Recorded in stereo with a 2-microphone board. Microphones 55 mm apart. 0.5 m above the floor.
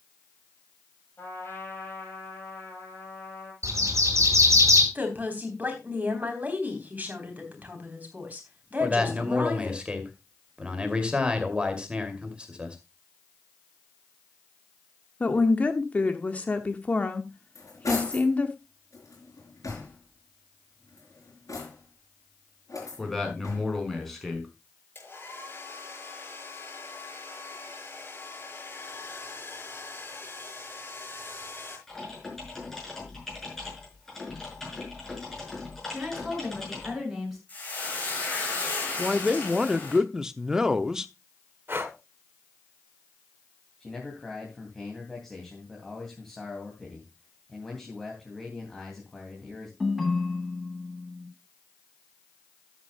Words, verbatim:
Don't proceed blatantly near my lady, he shouted at the top of his voice. They're For that no mortal may escape, but on every side a wide snare encompasses us. But when good food was set before him, he seemed to... For that no mortal may escape. Then I told him what the other names... Why, they wanted goodness knows. She never cried from pain or vexation, but always from sorrow or pity. And when she wept, her radiant eyes acquired an irresistible...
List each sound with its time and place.
1.2 s a trumpet: 45° left (ahead or behind), 6.5 m
3.6 s a bird: 65° right (ahead or behind), 3 m
5.0 s a woman speaking: 30° right (ahead or behind), 3.5 m
8.8 s a man speaking: 20° right (ahead or behind), 2.5 m
15.2 s a woman speaking: 30° left (ahead or behind), 1.3 m
17.6 s cutlery clinking: 80° left, 5 m
23.0 s a man speaking: 5° left (ahead or behind), 5 m
24.9 s a hair dryer: 40° left (ahead or behind), 6.5 m
31.9 s typing on a keyboard: 5° left (ahead or behind), 6.5 m
35.9 s a woman speaking: 5° right (ahead or behind), 6.5 m
37.5 s frying: 30° left (ahead or behind), 6.5 m
39.0 s a man speaking: 10° right (ahead or behind), 0.7 m
41.7 s breathing: 45° right (ahead or behind), 1.3 m
43.8 s a man speaking: 5° left (ahead or behind), 3 m
49.8 s a ringtone: centre (ahead or behind), 2.5 m